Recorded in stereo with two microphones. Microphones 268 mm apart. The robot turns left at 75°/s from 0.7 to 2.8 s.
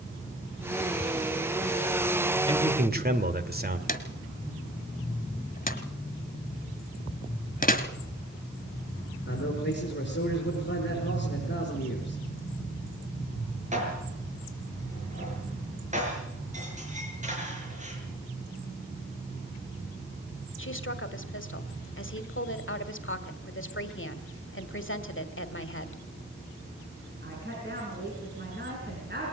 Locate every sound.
2.5 s a man speaking: 15° right (ahead or behind), 2.0 m; by 3.8 s 35° right (ahead or behind), 2.0 m
3.9 s a drawer: 30° left (ahead or behind), 1.5 m
9.3 s a man speaking: 40° left (ahead or behind), 5.5 m
13.7 s dishes clattering: 25° right (ahead or behind), 6 m
20.6 s a woman speaking: 50° left (ahead or behind), 1.8 m
27.2 s a woman speaking: 40° right (ahead or behind), 6 m